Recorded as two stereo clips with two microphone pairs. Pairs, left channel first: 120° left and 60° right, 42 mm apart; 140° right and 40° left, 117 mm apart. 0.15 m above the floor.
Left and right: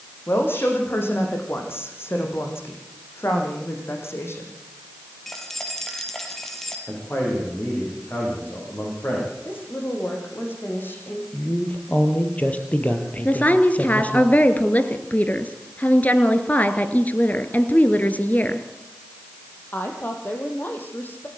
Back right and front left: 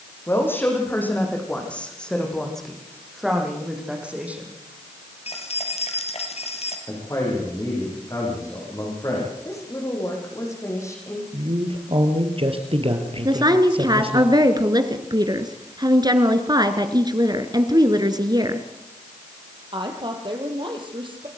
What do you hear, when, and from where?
0.3 s a woman speaking: 150° left, 7 m; by 4.5 s 115° left, 5.5 m
5.3 s keys jangling: 160° right, 3 m
6.9 s a man speaking: 160° left, 9.5 m
9.4 s a woman speaking: 155° left, 7.5 m
11.3 s a man speaking: 70° left, 3.5 m
13.2 s a woman speaking: 80° left, 2.0 m
19.7 s a woman speaking: 80° left, 4 m